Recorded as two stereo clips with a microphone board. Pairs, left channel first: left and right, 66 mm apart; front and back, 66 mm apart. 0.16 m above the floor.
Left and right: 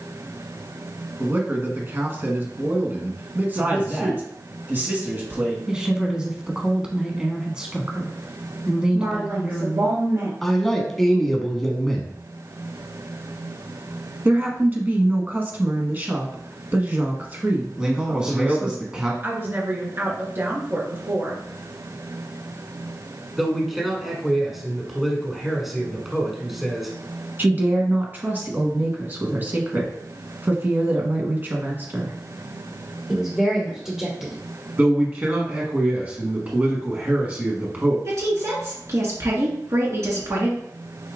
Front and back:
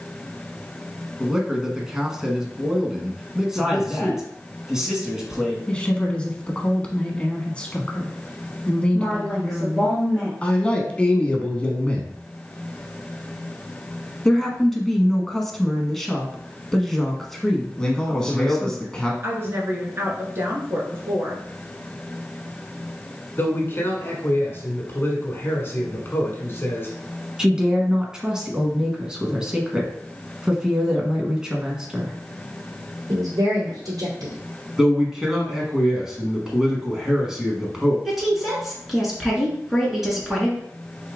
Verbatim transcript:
The liquor that the calf's head is boiled in makes Besides that, soup. The sisters played. She shivered as if the cold night air had struck her, and leaned over her. I like amiable young men. There happened to be no customer in the shop but Jacques three. Lincoln was hailed as the cap. I was never even out of Downport before. Though we cannot acquiesce in the political heresy of the poet who says, she dared not trust the old negress with her secret, for fear that it might reach her master. He was very much dejected. Though we cannot acquiesce in the political heresy of the poet. Fifteen cents, gasped Peggy, greatly disappointed.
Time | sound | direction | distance
1.2 | a man speaking | 110° right | 1.2 m
3.5 | a man speaking | 110° right | 1.8 m
5.7 | a woman speaking | 35° right | 1.0 m
8.9 | a woman speaking | 90° right | 2 m
10.4 | a man speaking | 15° left | 1.0 m
14.2 | a woman speaking | 80° right | 1.1 m
17.8 | a man speaking | 45° right | 1.1 m
19.2 | a woman speaking | 140° right | 1.9 m
23.4 | a man speaking | 5° right | 1.3 m
27.4 | a woman speaking | 110° right | 1.4 m
33.1 | a woman speaking | 170° right | 2.5 m
34.8 | a man speaking | 110° right | 1.4 m
38.0 | a woman speaking | 95° right | 2.0 m